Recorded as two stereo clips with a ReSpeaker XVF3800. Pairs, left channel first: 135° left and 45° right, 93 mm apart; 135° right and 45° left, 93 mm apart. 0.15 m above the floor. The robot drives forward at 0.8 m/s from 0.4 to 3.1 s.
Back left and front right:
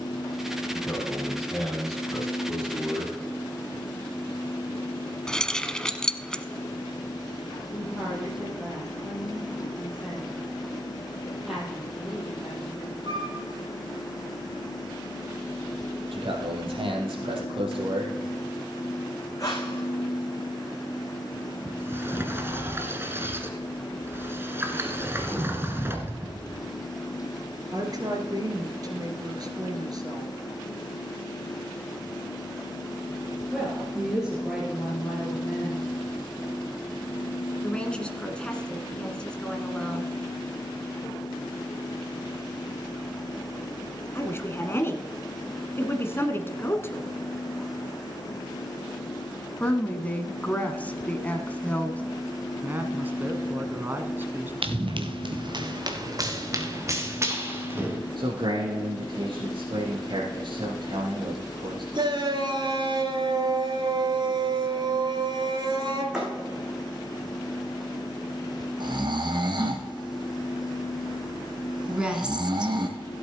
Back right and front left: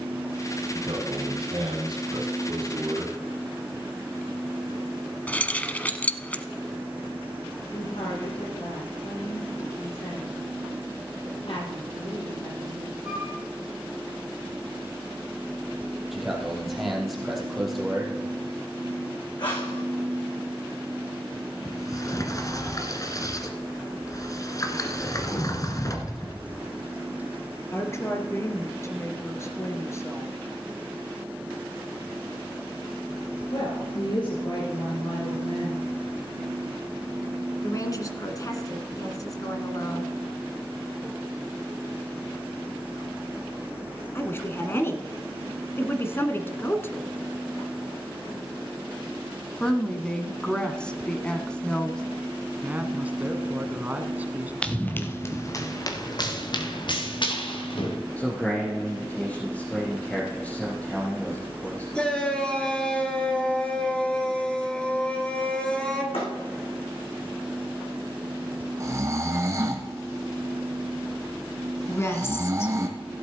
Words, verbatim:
Keep up always has, pressed to close the order. Keep up always hands, press close door. I've tried reading to make her explain herself. Well, he isn't writing on miles a minute. The Rangers protested against his going alone. I wish we had any. It would be somebody to go to. Finally, they grasped the axe held. Math must therefore divide the species. So grand an invitation displayed in character so telling of the voice. Rest.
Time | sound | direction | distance
0.7 | a man speaking | 40° left | 5.5 m
5.3 | keys jangling | 160° right | 0.8 m
7.7 | a woman speaking | 130° right | 6 m
13.0 | a flute | 35° right | 4.5 m
16.1 | a man speaking | 45° right | 4 m
19.4 | breathing | 175° right | 3 m
21.6 | a sliding door | 100° right | 1.5 m
27.7 | a woman speaking | 80° right | 2 m
33.5 | a woman speaking | 125° right | 3 m
37.6 | a woman speaking | 150° right | 1.8 m
44.1 | a woman speaking | straight behind | 1.4 m
49.6 | a woman speaking | 165° left | 1.1 m
52.6 | a man speaking | 5° right | 1.2 m
54.6 | running footsteps | 55° right | 1.7 m
58.2 | a man speaking | 65° right | 3 m
62.0 | a shout | 55° right | 2.5 m
66.1 | a thud | 130° right | 4.5 m
68.8 | snoring | 10° right | 1.6 m
71.9 | a woman speaking | 115° right | 1.5 m